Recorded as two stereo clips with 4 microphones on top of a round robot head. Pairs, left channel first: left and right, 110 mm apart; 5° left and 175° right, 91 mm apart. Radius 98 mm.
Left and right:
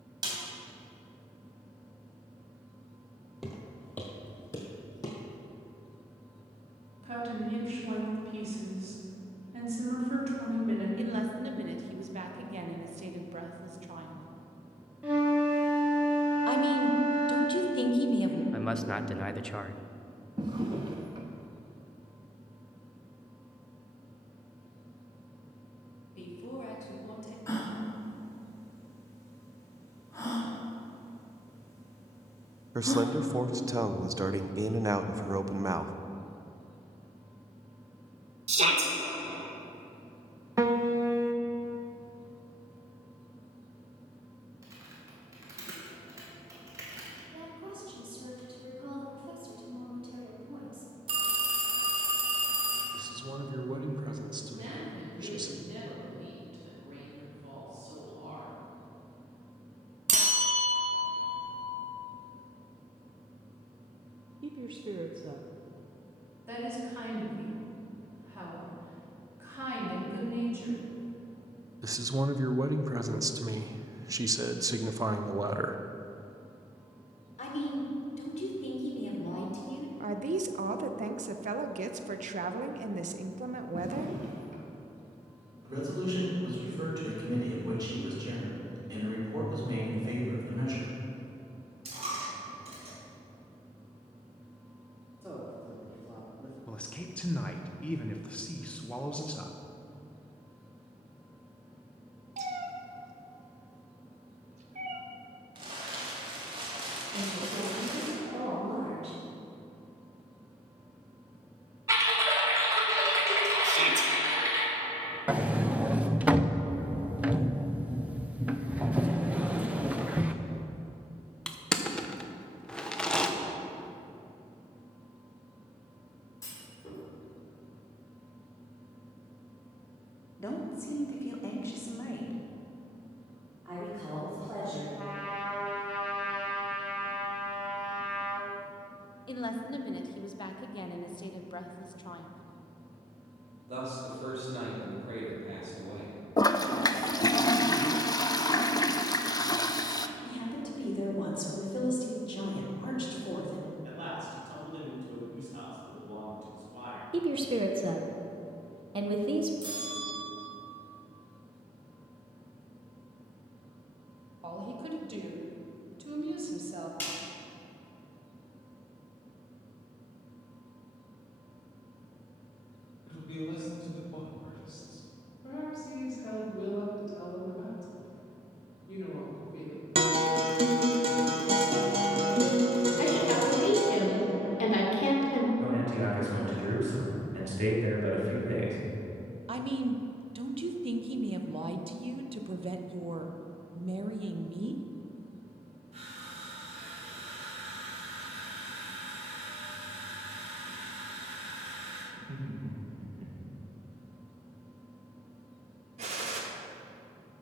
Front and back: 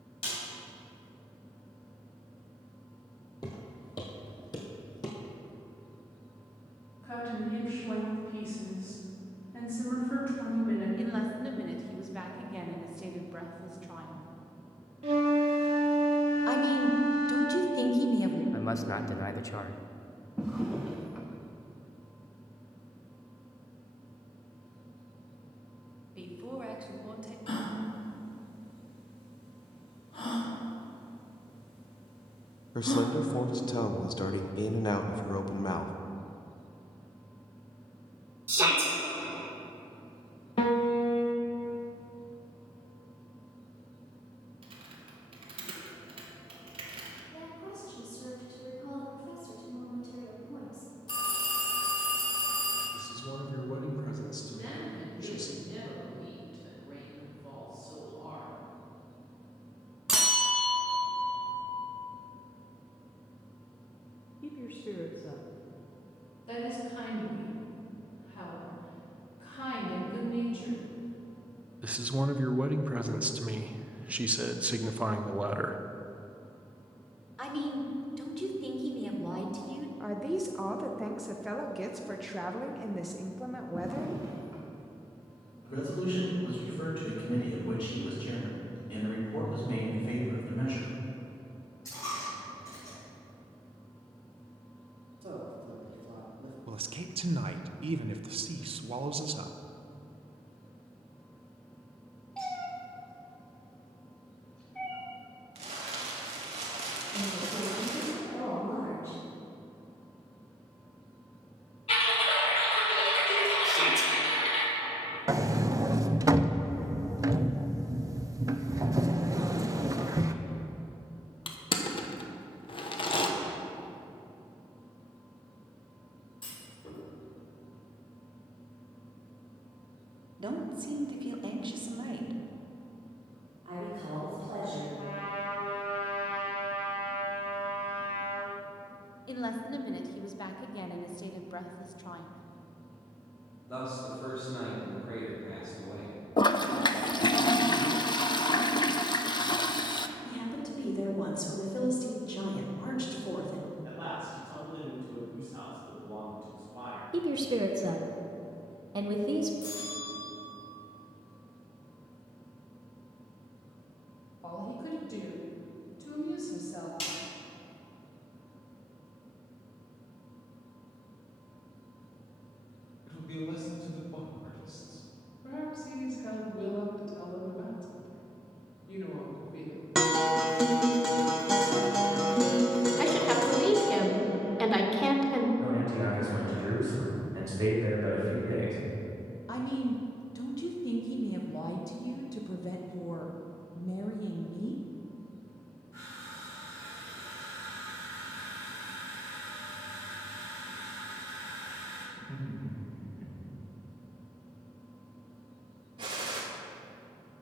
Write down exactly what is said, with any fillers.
Cut in inch length pieces and simmer for twenty minutes. In less than a minute, he was back again in a state of breathless triumph. I mean, don't you think he may have... I must not deny the charge. Before I took one take... Her slender forked tongue was darting in and out of her open mouth. Shut! Keep your spirits up. That is kind of you. How kind and good-natured. This is one of your wedding presents to me, she said, signifying the latter. I mean, don't you think he may have lied to you? Are these all the thanks a fellow gets for traveling in this inclement weather? Resolution was referred to the committee of which he was chairman, and a report was made in favor of the measure. We'll escape tonight, even if the sea swallows us up. Don't seem to get anxious a mite. I recall with pleasure. In less than a minute, he was back again in a state of breathless triumph. Thus, the first night in the crater passed away. He happened to be there once when the Philistine giant marched forth and... At last, he tumbled into a goose house that belonged to his squire. Keep your spirits up. And with these... all he could do to amuse himself. It will be a lesson to the book artists. Perhaps he has held Will up to tell them about it. You know Uncle Felix. I should have to leave him, and I can't. And Antiochus went to Jerusalem and stayed there about a few days. I mean, don't you think he may have lied to you to prevent your marrying me?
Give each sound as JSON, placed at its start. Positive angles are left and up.
{"t": 0.2, "sound": "a snare drum", "azimuth_deg": -40, "distance_m": 3.0}
{"t": 3.4, "sound": "footsteps", "azimuth_deg": -5, "distance_m": 1.3}
{"t": 7.0, "sound": "a woman speaking", "azimuth_deg": -70, "distance_m": 3.0}
{"t": 11.0, "sound": "a woman speaking", "azimuth_deg": -95, "distance_m": 1.2}
{"t": 15.0, "sound": "a flute", "azimuth_deg": -170, "distance_m": 1.1}
{"t": 16.5, "sound": "a woman speaking", "azimuth_deg": 50, "distance_m": 1.1}
{"t": 18.5, "sound": "a man speaking", "azimuth_deg": 10, "distance_m": 0.6}
{"t": 20.4, "sound": "a drawer", "azimuth_deg": -95, "distance_m": 0.5}
{"t": 26.1, "sound": "a woman speaking", "azimuth_deg": 105, "distance_m": 1.5}
{"t": 27.5, "sound": "a gasp", "azimuth_deg": 25, "distance_m": 1.8}
{"t": 32.8, "sound": "a man speaking", "azimuth_deg": -30, "distance_m": 0.7}
{"t": 38.5, "sound": "a shout", "azimuth_deg": -110, "distance_m": 1.8}
{"t": 40.6, "sound": "a piano", "azimuth_deg": -30, "distance_m": 0.9}
{"t": 44.6, "sound": "typing on a keyboard", "azimuth_deg": -155, "distance_m": 1.6}
{"t": 47.3, "sound": "a woman speaking", "azimuth_deg": -50, "distance_m": 3.5}
{"t": 51.1, "sound": "a phone ringing", "azimuth_deg": -50, "distance_m": 1.2}
{"t": 52.9, "sound": "a man speaking", "azimuth_deg": -45, "distance_m": 1.4}
{"t": 54.5, "sound": "a woman speaking", "azimuth_deg": -85, "distance_m": 2.5}
{"t": 60.1, "sound": "a bell", "azimuth_deg": -90, "distance_m": 1.1}
{"t": 64.4, "sound": "a woman speaking", "azimuth_deg": -65, "distance_m": 0.7}
{"t": 66.5, "sound": "a woman speaking", "azimuth_deg": -20, "distance_m": 3.5}
{"t": 71.8, "sound": "a man speaking", "azimuth_deg": -115, "distance_m": 0.7}
{"t": 77.4, "sound": "a woman speaking", "azimuth_deg": 85, "distance_m": 1.7}
{"t": 80.0, "sound": "a woman speaking", "azimuth_deg": -90, "distance_m": 0.7}
{"t": 83.7, "sound": "a drawer", "azimuth_deg": -110, "distance_m": 0.9}
{"t": 85.6, "sound": "a man speaking", "azimuth_deg": -35, "distance_m": 4.5}
{"t": 91.8, "sound": "a dropped coin", "azimuth_deg": -65, "distance_m": 4.5}
{"t": 95.2, "sound": "a man speaking", "azimuth_deg": -165, "distance_m": 2.5}
{"t": 96.7, "sound": "a man speaking", "azimuth_deg": 170, "distance_m": 0.7}
{"t": 102.4, "sound": "a cat meowing", "azimuth_deg": -80, "distance_m": 0.8}
{"t": 105.5, "sound": "crumpling", "azimuth_deg": -150, "distance_m": 1.0}
{"t": 107.1, "sound": "a woman speaking", "azimuth_deg": -65, "distance_m": 1.7}
{"t": 111.9, "sound": "typing on a keyboard", "azimuth_deg": -30, "distance_m": 1.9}
{"t": 113.6, "sound": "a shout", "azimuth_deg": -90, "distance_m": 1.6}
{"t": 115.3, "sound": "a sliding door", "azimuth_deg": -160, "distance_m": 0.6}
{"t": 121.5, "sound": "crushing", "azimuth_deg": 10, "distance_m": 1.0}
{"t": 126.4, "sound": "a clunk", "azimuth_deg": 30, "distance_m": 4.0}
{"t": 130.4, "sound": "a woman speaking", "azimuth_deg": 155, "distance_m": 1.4}
{"t": 133.7, "sound": "a woman speaking", "azimuth_deg": -160, "distance_m": 3.0}
{"t": 135.0, "sound": "a trumpet", "azimuth_deg": -10, "distance_m": 1.8}
{"t": 139.3, "sound": "a woman speaking", "azimuth_deg": 45, "distance_m": 1.0}
{"t": 143.7, "sound": "a man speaking", "azimuth_deg": -75, "distance_m": 3.5}
{"t": 146.4, "sound": "a toilet flushing", "azimuth_deg": 35, "distance_m": 0.6}
{"t": 150.2, "sound": "a woman speaking", "azimuth_deg": 45, "distance_m": 3.0}
{"t": 153.8, "sound": "a man speaking", "azimuth_deg": -105, "distance_m": 3.0}
{"t": 157.1, "sound": "a woman speaking", "azimuth_deg": -135, "distance_m": 0.7}
{"t": 159.6, "sound": "a bell", "azimuth_deg": -45, "distance_m": 2.5}
{"t": 164.4, "sound": "a woman speaking", "azimuth_deg": -55, "distance_m": 1.6}
{"t": 167.0, "sound": "a snare drum", "azimuth_deg": 15, "distance_m": 3.5}
{"t": 173.1, "sound": "a man speaking", "azimuth_deg": 50, "distance_m": 1.8}
{"t": 175.4, "sound": "a woman speaking", "azimuth_deg": 35, "distance_m": 3.0}
{"t": 179.9, "sound": "a guitar", "azimuth_deg": -90, "distance_m": 0.6}
{"t": 183.0, "sound": "a woman speaking", "azimuth_deg": 90, "distance_m": 1.5}
{"t": 185.6, "sound": "a man speaking", "azimuth_deg": -115, "distance_m": 2.5}
{"t": 189.5, "sound": "a woman speaking", "azimuth_deg": -55, "distance_m": 0.9}
{"t": 195.9, "sound": "crushing", "azimuth_deg": -65, "distance_m": 3.0}
{"t": 202.1, "sound": "laughter", "azimuth_deg": -80, "distance_m": 1.4}
{"t": 206.0, "sound": "a gunshot", "azimuth_deg": -130, "distance_m": 1.0}